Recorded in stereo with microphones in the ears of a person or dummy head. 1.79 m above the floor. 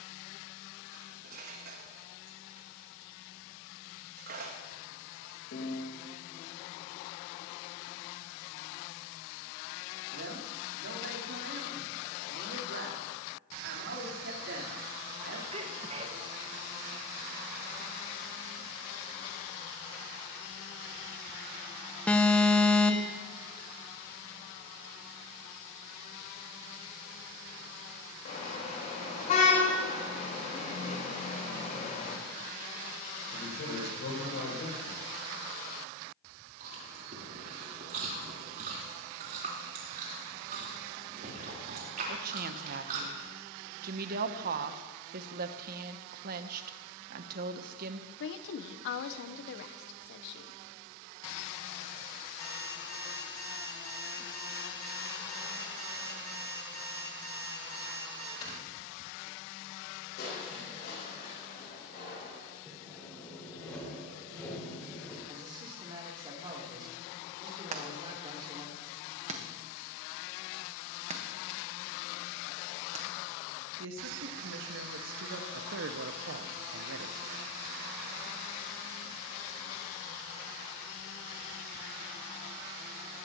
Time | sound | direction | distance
0.9 | cutlery clinking | 50° right (ahead or behind) | 1.6 m
5.5 | a piano | 60° left (ahead or behind) | 3.5 m
10.1 | a man speaking | 65° right (ahead or behind) | 4 m
15.5 | a sneeze | 30° right (ahead or behind) | 1.8 m
22.1 | an alarm | 5° left (ahead or behind) | 0.7 m
28.2 | a car horn | 40° left (ahead or behind) | 4.5 m
33.3 | a man speaking | 60° left (ahead or behind) | 7 m
36.6 | chewing | 50° right (ahead or behind) | 4 m
42.1 | a woman speaking | 50° right (ahead or behind) | 1.0 m
48.2 | a woman speaking | 70° left (ahead or behind) | 1.1 m
52.4 | an alarm clock | 15° left (ahead or behind) | 6.5 m
58.4 | snoring | 30° left (ahead or behind) | 5 m
60.2 | crushing | 50° left (ahead or behind) | 6.5 m
62.6 | sawing | 10° left (ahead or behind) | 5.5 m
65.3 | a man speaking | 25° right (ahead or behind) | 3.5 m
67.7 | hammering | 40° right (ahead or behind) | 1.4 m
73.8 | a woman speaking | 75° right (ahead or behind) | 1.6 m
75.5 | a man speaking | 65° right (ahead or behind) | 0.8 m